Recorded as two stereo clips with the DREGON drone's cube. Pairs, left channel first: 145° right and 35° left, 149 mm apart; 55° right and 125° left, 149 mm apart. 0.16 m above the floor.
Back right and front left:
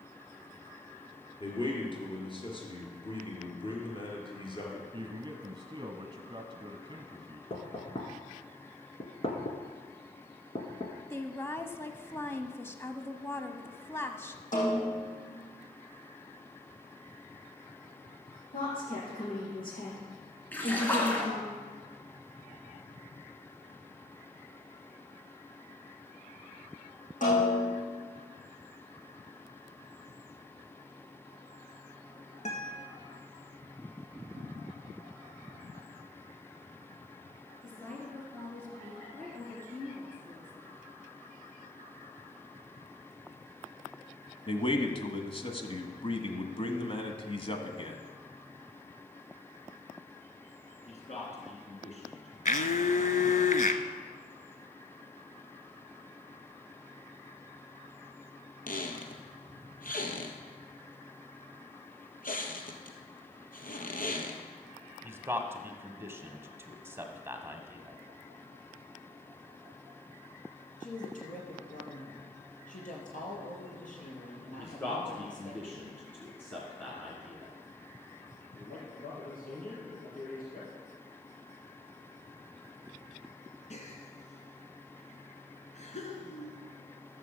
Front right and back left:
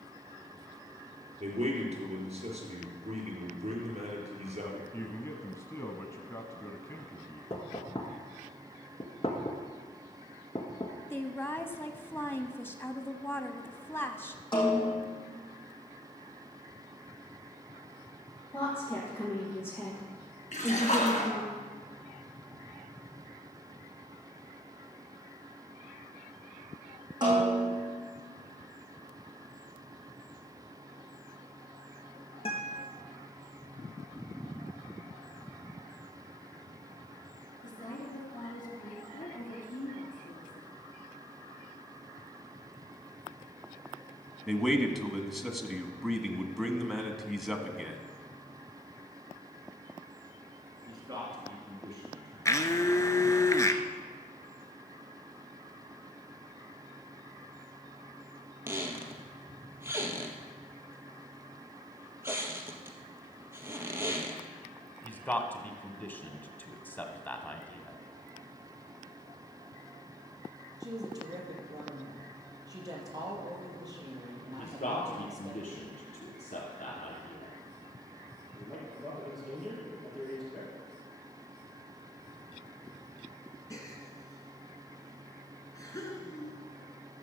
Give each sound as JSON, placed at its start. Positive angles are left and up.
{"t": 1.4, "sound": "a man speaking", "azimuth_deg": 165, "distance_m": 4.0}
{"t": 4.9, "sound": "a man speaking", "azimuth_deg": 0, "distance_m": 1.3}
{"t": 7.5, "sound": "knocking", "azimuth_deg": -100, "distance_m": 1.7}
{"t": 11.1, "sound": "a woman speaking", "azimuth_deg": -100, "distance_m": 1.0}
{"t": 14.5, "sound": "a snare drum", "azimuth_deg": -115, "distance_m": 4.5}
{"t": 18.5, "sound": "a woman speaking", "azimuth_deg": -130, "distance_m": 4.0}
{"t": 20.5, "sound": "a splash", "azimuth_deg": -70, "distance_m": 2.5}
{"t": 27.2, "sound": "a snare drum", "azimuth_deg": -175, "distance_m": 6.0}
{"t": 32.5, "sound": "a guitar", "azimuth_deg": -105, "distance_m": 2.0}
{"t": 37.6, "sound": "a woman speaking", "azimuth_deg": -70, "distance_m": 4.0}
{"t": 44.5, "sound": "a man speaking", "azimuth_deg": -145, "distance_m": 1.6}
{"t": 50.9, "sound": "a man speaking", "azimuth_deg": -175, "distance_m": 3.0}
{"t": 52.5, "sound": "a blender", "azimuth_deg": -125, "distance_m": 0.9}
{"t": 58.7, "sound": "a squeak", "azimuth_deg": -160, "distance_m": 1.8}
{"t": 65.0, "sound": "a man speaking", "azimuth_deg": -5, "distance_m": 1.2}
{"t": 70.8, "sound": "a woman speaking", "azimuth_deg": -170, "distance_m": 4.0}
{"t": 74.6, "sound": "a man speaking", "azimuth_deg": -70, "distance_m": 2.5}
{"t": 78.5, "sound": "a man speaking", "azimuth_deg": -145, "distance_m": 5.5}
{"t": 83.7, "sound": "a gasp", "azimuth_deg": -120, "distance_m": 2.0}